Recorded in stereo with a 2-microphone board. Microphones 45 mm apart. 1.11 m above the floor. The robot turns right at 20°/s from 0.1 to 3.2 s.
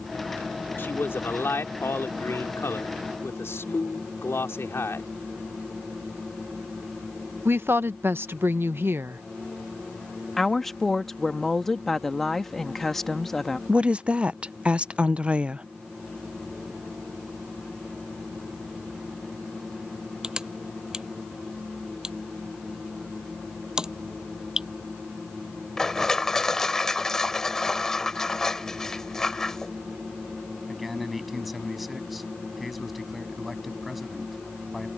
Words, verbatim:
She was of a light olive green color with a smooth, glossy hide. We thought it best to bring you here. Our sports were molded by the life and customs of our... What is that? Asked Andrea. Again in eighteen seventy-six, Hayes was declared elected president by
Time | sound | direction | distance
0.8 | a man speaking | 55° left | ?
7.5 | a woman speaking | 55° right (ahead or behind) | ?
10.4 | a woman speaking | 5° left (ahead or behind) | ?
13.7 | a woman speaking | 25° right (ahead or behind) | ?
20.2 | crushing | 15° right (ahead or behind) | ?
25.8 | crushing | 10° left (ahead or behind) | ?
30.7 | a man speaking | centre (ahead or behind) | ?